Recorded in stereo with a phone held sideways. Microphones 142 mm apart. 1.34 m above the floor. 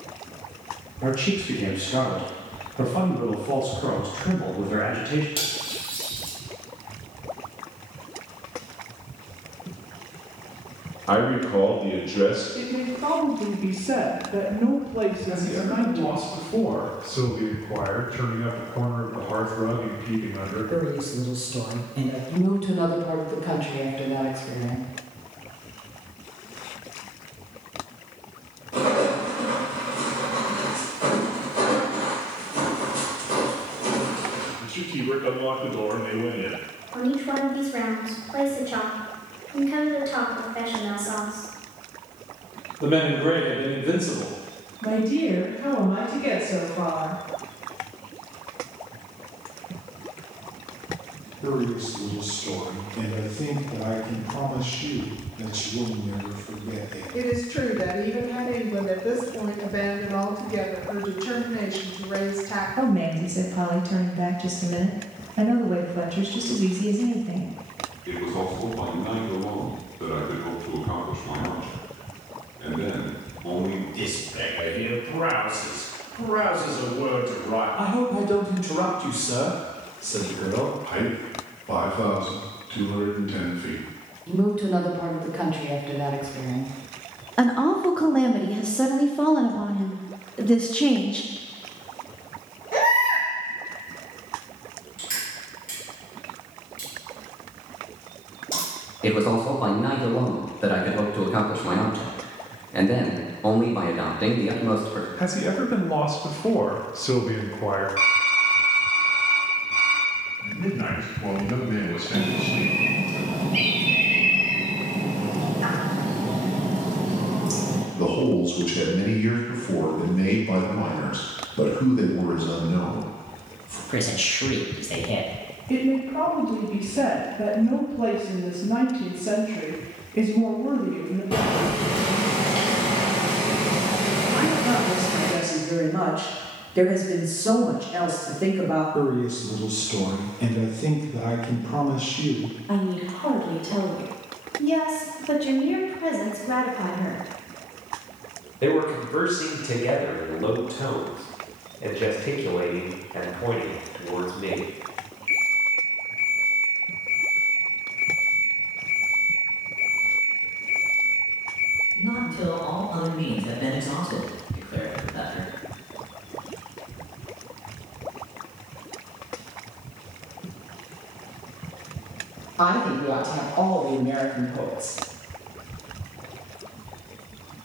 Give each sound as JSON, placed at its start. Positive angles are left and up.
{"t": 1.0, "sound": "a man speaking", "side_deg": 70, "distance_m": 1.4}
{"t": 5.4, "sound": "cutlery clinking", "side_deg": 40, "distance_m": 0.7}
{"t": 11.1, "sound": "a man speaking", "side_deg": 25, "distance_m": 0.9}
{"t": 12.6, "sound": "a woman speaking", "side_deg": -50, "distance_m": 0.5}
{"t": 15.2, "sound": "a man speaking", "side_deg": 40, "distance_m": 1.5}
{"t": 20.7, "sound": "a man speaking", "side_deg": -45, "distance_m": 0.7}
{"t": 22.3, "sound": "a woman speaking", "side_deg": 50, "distance_m": 0.8}
{"t": 28.7, "sound": "writing", "side_deg": 70, "distance_m": 1.8}
{"t": 34.6, "sound": "a man speaking", "side_deg": 55, "distance_m": 1.1}
{"t": 36.9, "sound": "a woman speaking", "side_deg": -25, "distance_m": 0.9}
{"t": 42.8, "sound": "a man speaking", "side_deg": 85, "distance_m": 2.0}
{"t": 44.8, "sound": "a woman speaking", "side_deg": 80, "distance_m": 1.1}
{"t": 51.4, "sound": "a man speaking", "side_deg": 80, "distance_m": 1.8}
{"t": 57.1, "sound": "a woman speaking", "side_deg": 25, "distance_m": 0.7}
{"t": 62.8, "sound": "a woman speaking", "side_deg": -55, "distance_m": 0.8}
{"t": 68.1, "sound": "a man speaking", "side_deg": 45, "distance_m": 1.3}
{"t": 74.0, "sound": "a man speaking", "side_deg": 85, "distance_m": 1.9}
{"t": 77.8, "sound": "a man speaking", "side_deg": 55, "distance_m": 1.3}
{"t": 80.8, "sound": "a man speaking", "side_deg": 55, "distance_m": 2.0}
{"t": 84.3, "sound": "a woman speaking", "side_deg": -10, "distance_m": 0.9}
{"t": 87.4, "sound": "a woman speaking", "side_deg": 5, "distance_m": 0.5}
{"t": 92.7, "sound": "a baby crying", "side_deg": 80, "distance_m": 0.9}
{"t": 95.0, "sound": "crushing", "side_deg": 80, "distance_m": 1.8}
{"t": 99.0, "sound": "a man speaking", "side_deg": 15, "distance_m": 0.9}
{"t": 105.2, "sound": "a man speaking", "side_deg": 25, "distance_m": 0.5}
{"t": 108.0, "sound": "typing on a keyboard", "side_deg": 45, "distance_m": 1.6}
{"t": 110.4, "sound": "a man speaking", "side_deg": 30, "distance_m": 0.9}
{"t": 112.1, "sound": "a bird", "side_deg": -60, "distance_m": 0.8}
{"t": 117.9, "sound": "a man speaking", "side_deg": 85, "distance_m": 1.0}
{"t": 123.9, "sound": "a man speaking", "side_deg": 45, "distance_m": 0.6}
{"t": 125.7, "sound": "a woman speaking", "side_deg": 65, "distance_m": 1.9}
{"t": 131.3, "sound": "boiling", "side_deg": 40, "distance_m": 0.8}
{"t": 134.3, "sound": "a woman speaking", "side_deg": -15, "distance_m": 0.8}
{"t": 138.9, "sound": "a man speaking", "side_deg": 60, "distance_m": 1.1}
{"t": 142.7, "sound": "a woman speaking", "side_deg": 80, "distance_m": 1.5}
{"t": 144.6, "sound": "a woman speaking", "side_deg": 50, "distance_m": 0.7}
{"t": 148.6, "sound": "a man speaking", "side_deg": 55, "distance_m": 1.0}
{"t": 155.3, "sound": "an alarm clock", "side_deg": -30, "distance_m": 1.3}
{"t": 161.9, "sound": "a man speaking", "side_deg": 70, "distance_m": 1.8}
{"t": 172.6, "sound": "a woman speaking", "side_deg": 65, "distance_m": 1.1}